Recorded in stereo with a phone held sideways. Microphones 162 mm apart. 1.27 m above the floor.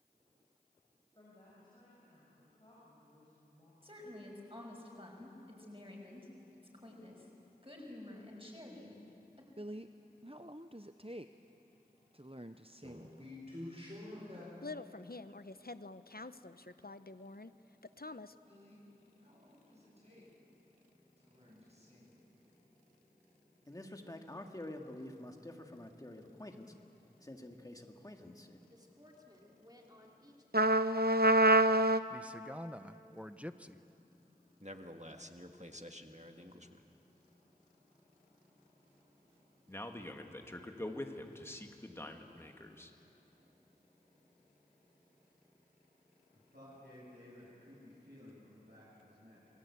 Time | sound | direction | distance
1.1 | a woman speaking | 30° left (ahead or behind) | 7 m
3.8 | a woman speaking | 35° right (ahead or behind) | 6 m
9.6 | a woman speaking | 35° right (ahead or behind) | 0.6 m
12.8 | a man speaking | 35° right (ahead or behind) | 4.5 m
14.6 | a woman speaking | 70° left (ahead or behind) | 0.8 m
18.5 | a woman speaking | 40° right (ahead or behind) | 10 m
23.7 | a man speaking | 20° left (ahead or behind) | 1.9 m
28.7 | a woman speaking | 25° right (ahead or behind) | 3 m
30.5 | a trumpet | 75° right (ahead or behind) | 0.7 m
32.1 | a man speaking | 5° right (ahead or behind) | 0.8 m
34.6 | a man speaking | 45° right (ahead or behind) | 1.7 m
39.7 | a man speaking | 15° left (ahead or behind) | 1.9 m
46.3 | a man speaking | 80° right | 9 m